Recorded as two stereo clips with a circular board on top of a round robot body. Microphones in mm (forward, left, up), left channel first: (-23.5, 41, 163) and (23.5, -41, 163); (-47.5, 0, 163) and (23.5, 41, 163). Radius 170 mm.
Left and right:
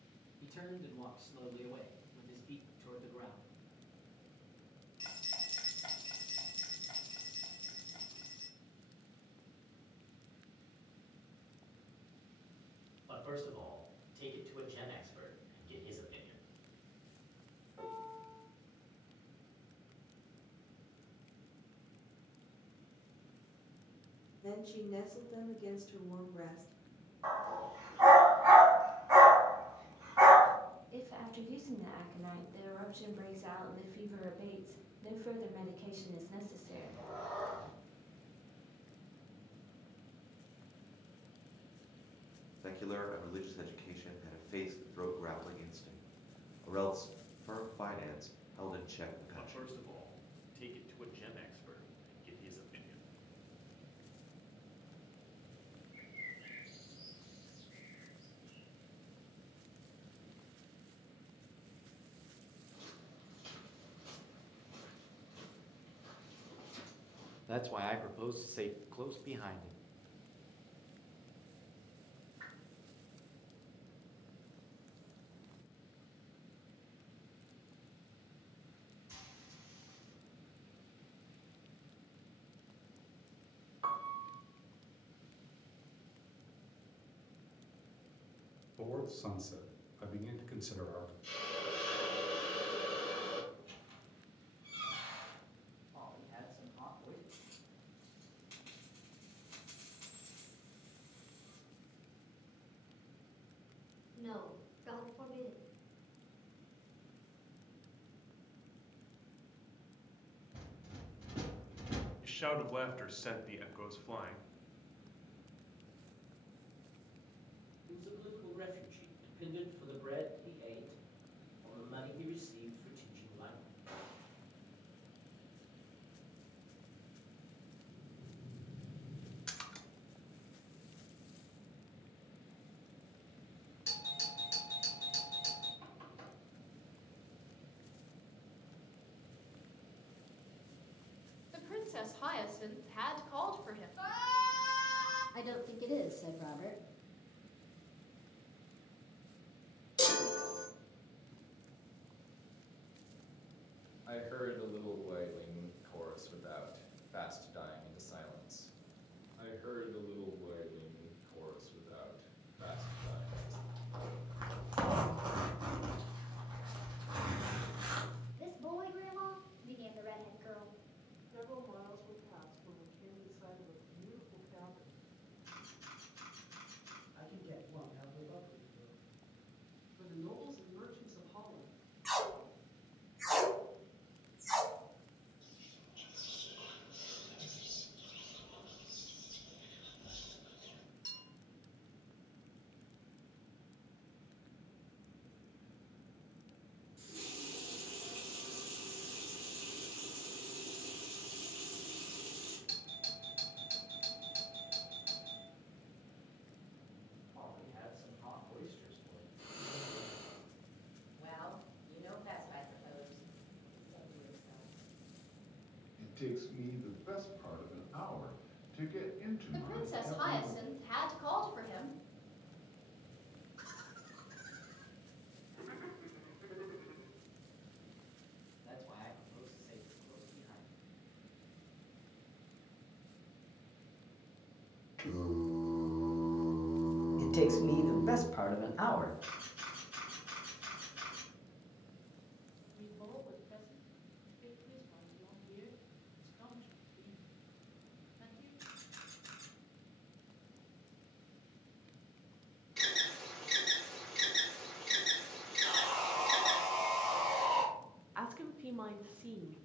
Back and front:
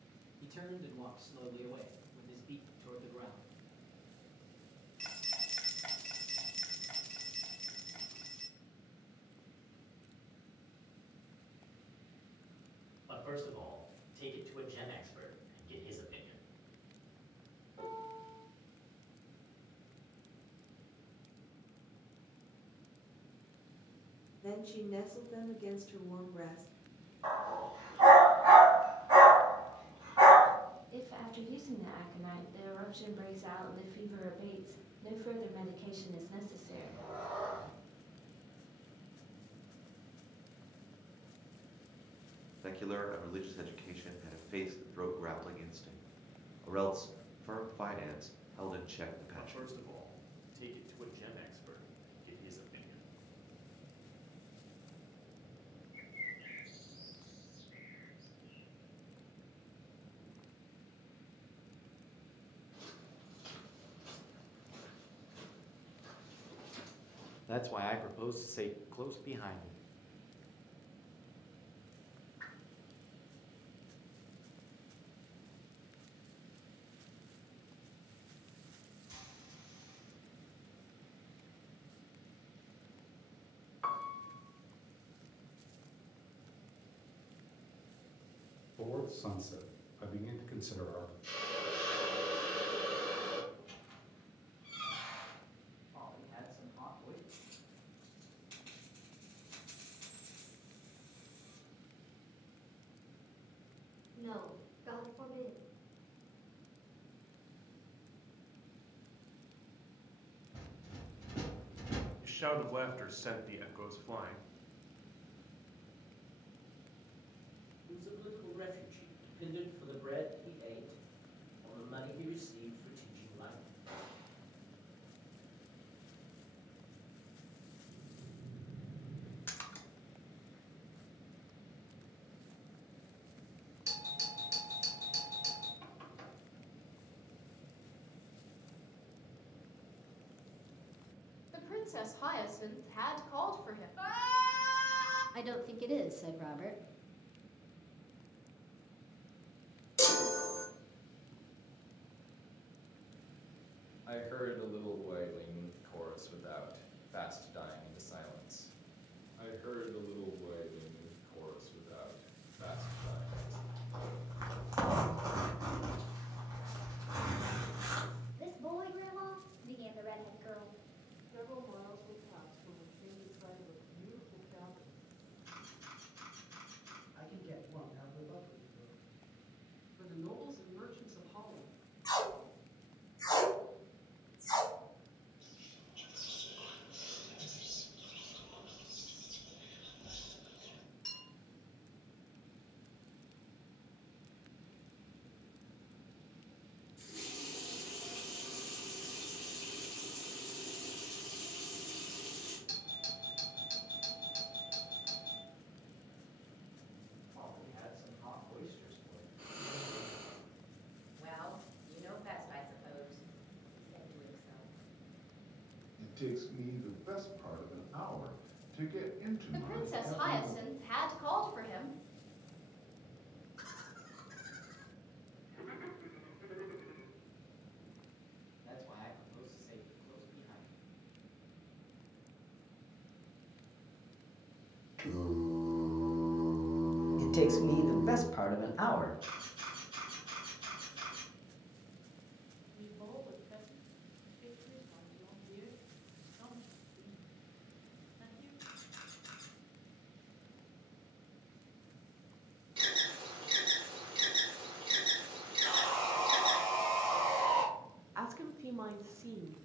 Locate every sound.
0.4 s a man speaking: 60° left, 1.6 m
5.0 s keys jangling: 135° left, 0.6 m
13.1 s a man speaking: 20° right, 1.7 m
17.8 s a piano: 10° left, 1.3 m
24.4 s a woman speaking: 150° left, 0.6 m
27.2 s a dog barking: 5° right, 1.1 m
30.9 s a woman speaking: 5° right, 0.9 m
36.6 s a cat meowing: 25° left, 0.7 m
42.6 s a man speaking: 100° left, 0.6 m
49.4 s a man speaking: 50° left, 0.8 m
55.9 s a bird: 10° right, 0.6 m
62.7 s footsteps: 55° right, 1.9 m; by 67.4 s 125° left, 1.2 m
67.5 s a man speaking: 120° right, 0.5 m
72.4 s a whoosh: 85° right, 0.5 m
79.1 s frying: 5° right, 1.6 m
83.8 s a piano: 70° right, 0.6 m
88.8 s a man speaking: 165° right, 0.8 m
91.2 s a hiss: 130° left, 0.7 m
93.5 s a squeak: 50° right, 1.9 m
95.9 s a man speaking: 30° right, 1.9 m
97.3 s a dropped coin: 10° right, 0.7 m
104.2 s a woman speaking: 15° left, 1.3 m
110.5 s a rattle: 30° right, 0.6 m
112.2 s a man speaking: 45° left, 0.6 m
117.9 s a man speaking: 20° right, 1.6 m
123.9 s a gunshot: 10° left, 0.8 m
127.9 s breathing: 60° left, 0.5 m
129.5 s a splash: 165° right, 0.7 m
133.9 s a doorbell: 70° left, 1.4 m
135.8 s knocking: 45° right, 1.9 m
141.5 s a woman speaking: 165° right, 0.7 m
144.0 s a shout: 145° left, 0.8 m
145.3 s a woman speaking: 110° left, 0.6 m
150.0 s a chime: 160° left, 0.7 m
154.1 s a man speaking: 165° left, 0.9 m
159.4 s a man speaking: 20° right, 1.3 m
162.6 s a zipper: 15° right, 0.5 m
168.4 s a woman speaking: 10° right, 1.4 m
171.3 s a woman speaking: 10° right, 1.5 m
175.4 s a camera shutter: 15° right, 1.4 m
177.1 s a man speaking: 45° right, 1.9 m
180.0 s a woman speaking: 45° right, 1.3 m
182.1 s tape being pulled: 150° right, 0.8 m
185.4 s whispering: 105° left, 1.1 m
191.1 s a bell: 65° right, 1.1 m
197.0 s a running tap: 65° right, 1.0 m
202.7 s a doorbell: 15° right, 1.7 m
207.3 s a man speaking: 10° left, 1.2 m
209.4 s snoring: 100° left, 1.0 m
211.2 s a woman speaking: 110° left, 1.5 m
216.0 s a man speaking: 60° left, 1.4 m
219.5 s a woman speaking: 145° left, 1.1 m
223.6 s laughter: 65° right, 1.2 m
228.6 s a man speaking: 165° left, 1.2 m
235.0 s singing: 70° left, 1.1 m
237.2 s a man speaking: 170° left, 0.8 m
239.2 s a camera shutter: 10° left, 1.0 m
242.7 s a woman speaking: 80° left, 1.0 m
248.6 s a camera shutter: 110° right, 0.7 m
252.8 s an alarm: 35° left, 0.8 m
255.6 s sawing: 65° right, 0.7 m
258.1 s a woman speaking: 5° left, 0.6 m